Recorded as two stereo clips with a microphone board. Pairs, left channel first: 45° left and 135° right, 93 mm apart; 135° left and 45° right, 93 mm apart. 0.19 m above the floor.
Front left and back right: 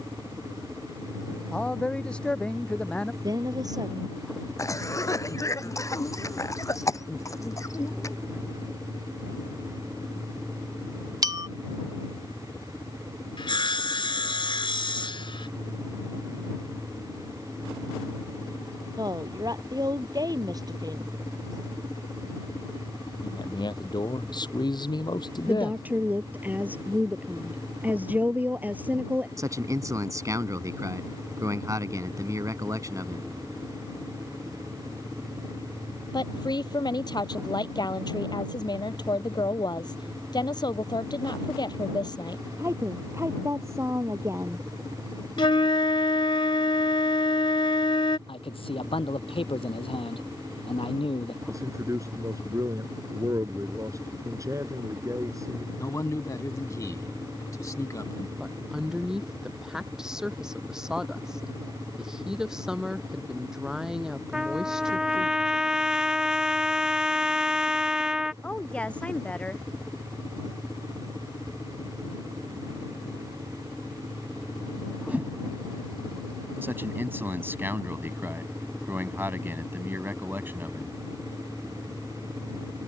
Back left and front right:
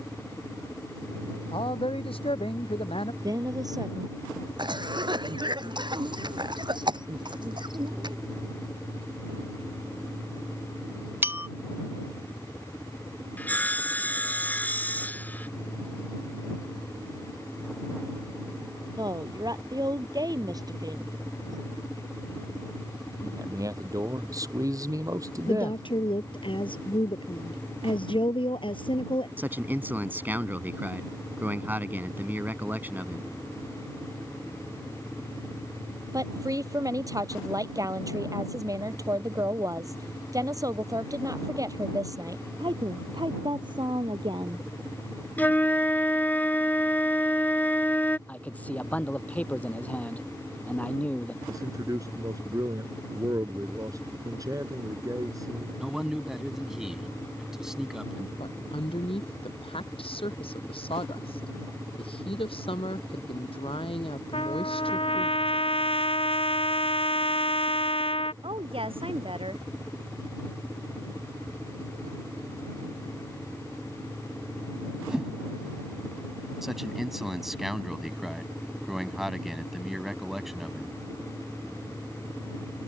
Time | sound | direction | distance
1.5 | a man speaking | 125° left | ?
3.2 | a woman speaking | 90° right | ?
4.6 | a cough | 10° right | ?
11.2 | a bell | 105° right | ?
13.4 | sawing | 65° left | ?
19.0 | a woman speaking | 90° right | ?
23.2 | a man speaking | 5° left | ?
25.5 | a woman speaking | 155° left | ?
29.4 | a man speaking | 105° right | ?
36.1 | a woman speaking | 5° left | ?
42.6 | a woman speaking | 75° right | ?
45.4 | a flute | 65° left | ?
48.3 | a man speaking | 60° left | ?
51.5 | a man speaking | 90° right | ?
55.8 | a man speaking | 35° left | ?
58.4 | a woman speaking | 140° left | ?
64.3 | a trumpet | 145° left | ?
68.4 | a woman speaking | 30° right | ?
75.1 | a whoosh | 110° right | ?
76.6 | a man speaking | 130° right | ?